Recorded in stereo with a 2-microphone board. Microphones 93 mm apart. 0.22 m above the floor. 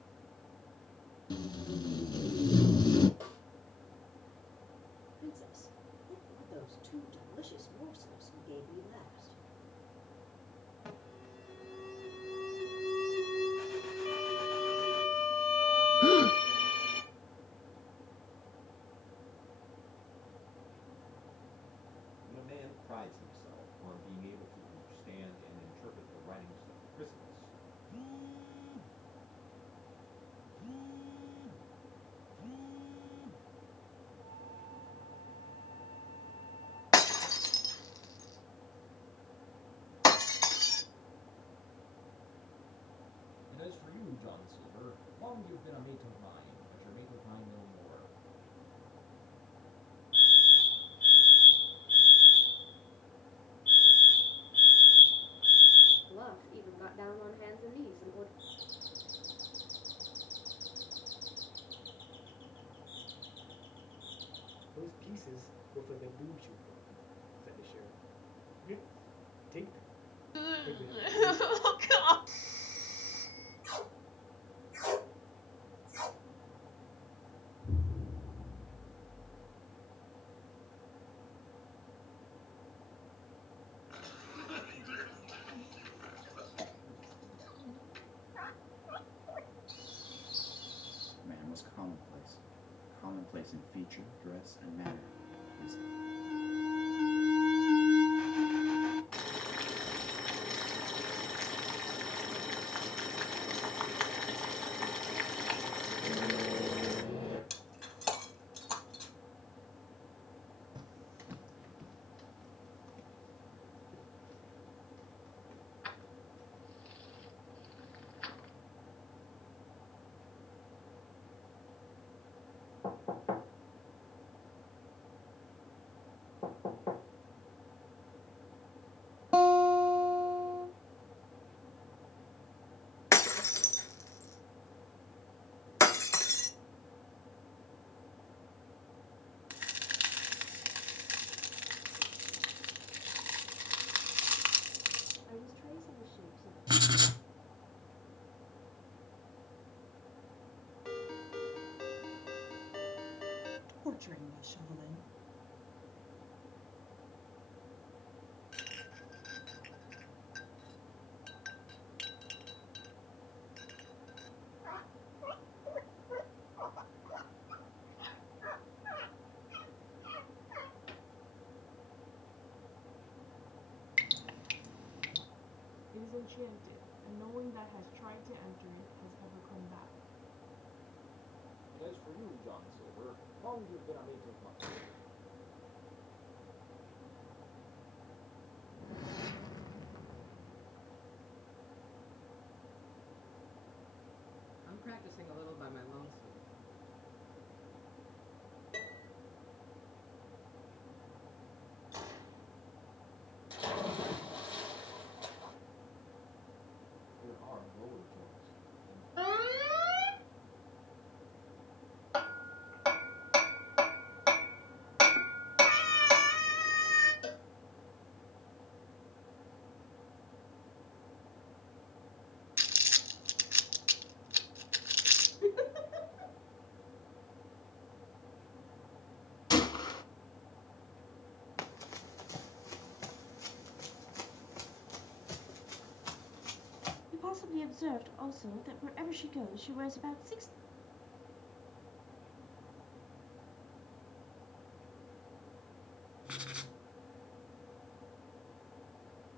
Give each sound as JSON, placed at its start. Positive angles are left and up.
{"t": 1.3, "sound": "tape being pulled", "side_deg": 50, "distance_m": 0.7}
{"t": 3.2, "sound": "a snare drum", "side_deg": 25, "distance_m": 5.5}
{"t": 5.2, "sound": "a woman speaking", "side_deg": 30, "distance_m": 5.5}
{"t": 10.8, "sound": "an alarm", "side_deg": 0, "distance_m": 1.6}
{"t": 14.1, "sound": "a violin", "side_deg": 60, "distance_m": 3.0}
{"t": 16.0, "sound": "a gasp", "side_deg": 55, "distance_m": 0.8}
{"t": 22.3, "sound": "a man speaking", "side_deg": 10, "distance_m": 3.0}
{"t": 27.9, "sound": "a phone buzzing", "side_deg": 10, "distance_m": 0.8}
{"t": 34.2, "sound": "a flute", "side_deg": 55, "distance_m": 6.0}
{"t": 36.9, "sound": "breaking glass", "side_deg": 40, "distance_m": 0.7}
{"t": 43.5, "sound": "a man speaking", "side_deg": 45, "distance_m": 2.5}
{"t": 50.1, "sound": "a fire alarm", "side_deg": 20, "distance_m": 4.0}
{"t": 56.1, "sound": "a woman speaking", "side_deg": 55, "distance_m": 2.5}
{"t": 58.4, "sound": "a doorbell", "side_deg": -20, "distance_m": 2.0}
{"t": 64.8, "sound": "a man speaking", "side_deg": 20, "distance_m": 3.5}
{"t": 70.3, "sound": "crying", "side_deg": 45, "distance_m": 0.7}
{"t": 72.3, "sound": "a phone ringing", "side_deg": 25, "distance_m": 4.0}
{"t": 73.6, "sound": "tape being pulled", "side_deg": 25, "distance_m": 4.0}
{"t": 77.6, "sound": "an explosion", "side_deg": 45, "distance_m": 2.5}
{"t": 83.9, "sound": "a cough", "side_deg": 5, "distance_m": 2.0}
{"t": 88.3, "sound": "a squeak", "side_deg": 25, "distance_m": 0.7}
{"t": 89.7, "sound": "a bird", "side_deg": 55, "distance_m": 5.0}
{"t": 91.2, "sound": "a man speaking", "side_deg": 30, "distance_m": 3.5}
{"t": 94.8, "sound": "an alarm", "side_deg": -10, "distance_m": 0.8}
{"t": 99.1, "sound": "boiling", "side_deg": 5, "distance_m": 1.7}
{"t": 106.0, "sound": "a microwave", "side_deg": 65, "distance_m": 3.5}
{"t": 107.5, "sound": "breaking glass", "side_deg": 5, "distance_m": 3.0}
{"t": 110.8, "sound": "footsteps", "side_deg": -55, "distance_m": 0.6}
{"t": 115.8, "sound": "keys jangling", "side_deg": 15, "distance_m": 2.0}
{"t": 122.8, "sound": "knocking", "side_deg": 55, "distance_m": 2.5}
{"t": 129.3, "sound": "a guitar", "side_deg": -15, "distance_m": 0.9}
{"t": 133.1, "sound": "breaking glass", "side_deg": 30, "distance_m": 0.8}
{"t": 139.5, "sound": "a crack", "side_deg": -20, "distance_m": 0.9}
{"t": 145.3, "sound": "a woman speaking", "side_deg": 45, "distance_m": 2.5}
{"t": 146.7, "sound": "writing", "side_deg": -50, "distance_m": 0.7}
{"t": 150.8, "sound": "a ringtone", "side_deg": 5, "distance_m": 1.0}
{"t": 153.7, "sound": "a woman speaking", "side_deg": -30, "distance_m": 1.2}
{"t": 158.5, "sound": "a clink", "side_deg": 10, "distance_m": 0.5}
{"t": 164.6, "sound": "a squeak", "side_deg": 30, "distance_m": 0.7}
{"t": 170.9, "sound": "a cupboard door", "side_deg": 60, "distance_m": 3.5}
{"t": 174.0, "sound": "dripping", "side_deg": -15, "distance_m": 1.0}
{"t": 175.9, "sound": "a woman speaking", "side_deg": -25, "distance_m": 1.5}
{"t": 181.7, "sound": "a man speaking", "side_deg": 50, "distance_m": 5.5}
{"t": 184.6, "sound": "a gunshot", "side_deg": -20, "distance_m": 0.7}
{"t": 188.7, "sound": "a whoosh", "side_deg": 45, "distance_m": 0.8}
{"t": 194.7, "sound": "a man speaking", "side_deg": 25, "distance_m": 2.5}
{"t": 198.7, "sound": "a piano", "side_deg": 15, "distance_m": 3.5}
{"t": 201.9, "sound": "a gunshot", "side_deg": -30, "distance_m": 1.8}
{"t": 203.5, "sound": "a splash", "side_deg": 55, "distance_m": 6.0}
{"t": 207.2, "sound": "a man speaking", "side_deg": 55, "distance_m": 5.5}
{"t": 209.2, "sound": "an alarm", "side_deg": -50, "distance_m": 1.5}
{"t": 212.1, "sound": "hammering", "side_deg": 10, "distance_m": 2.0}
{"t": 215.6, "sound": "a cat meowing", "side_deg": 40, "distance_m": 2.0}
{"t": 217.2, "sound": "a cowbell", "side_deg": 70, "distance_m": 1.3}
{"t": 222.6, "sound": "crumpling", "side_deg": -25, "distance_m": 0.9}
{"t": 225.4, "sound": "a giggle", "side_deg": 40, "distance_m": 2.5}
{"t": 229.5, "sound": "a gunshot", "side_deg": 50, "distance_m": 0.6}
{"t": 231.6, "sound": "running footsteps", "side_deg": 35, "distance_m": 1.2}
{"t": 237.1, "sound": "a woman speaking", "side_deg": -5, "distance_m": 1.7}
{"t": 246.2, "sound": "writing", "side_deg": -10, "distance_m": 0.9}